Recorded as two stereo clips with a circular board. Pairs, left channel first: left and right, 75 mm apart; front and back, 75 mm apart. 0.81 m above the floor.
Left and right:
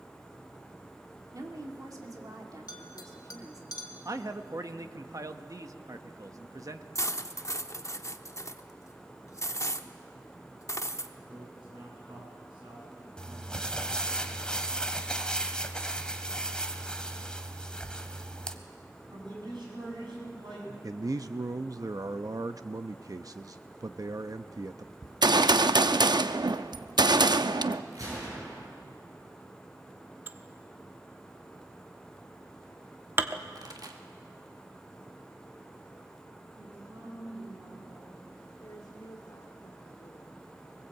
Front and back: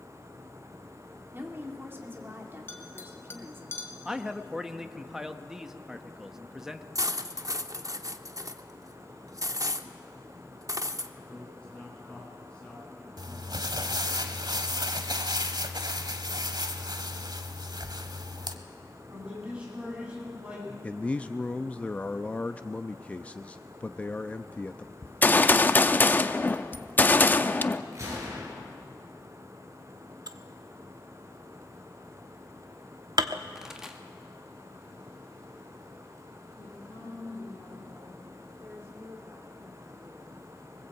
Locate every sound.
1.3 s a woman speaking: 120° right, 2.5 m
2.7 s a clink: 60° left, 2 m
4.0 s a man speaking: 100° right, 1.0 m
7.0 s cutlery clinking: 140° left, 0.8 m
11.3 s a man speaking: 75° right, 10 m
13.2 s crumpling: 170° left, 1.2 m
19.1 s a man speaking: 105° right, 8.5 m
20.8 s a man speaking: 70° right, 0.5 m
25.0 s a gunshot: 65° right, 0.6 m
27.9 s a gunshot: 130° right, 7.5 m
30.3 s dishes clattering: 150° right, 0.9 m
33.5 s a pop: 100° right, 1.7 m
36.6 s a woman speaking: 50° right, 8 m
38.6 s a woman speaking: 125° left, 1.8 m